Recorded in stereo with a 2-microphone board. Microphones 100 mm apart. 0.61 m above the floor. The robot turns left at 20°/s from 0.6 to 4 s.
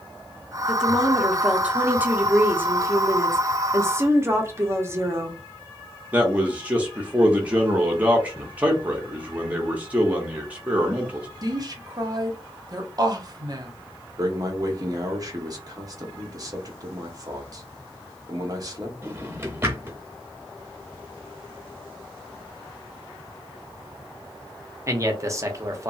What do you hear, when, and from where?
0.7 s a woman speaking: 5° right (ahead or behind), 0.6 m; by 5.4 s 25° right (ahead or behind), 0.6 m
6.1 s a man speaking: 15° right (ahead or behind), 0.6 m
11.4 s a woman speaking: 40° right (ahead or behind), 0.7 m
14.2 s a man speaking: 40° right (ahead or behind), 0.9 m
19.0 s a drawer: 25° right (ahead or behind), 0.7 m
24.9 s a man speaking: 30° right (ahead or behind), 0.7 m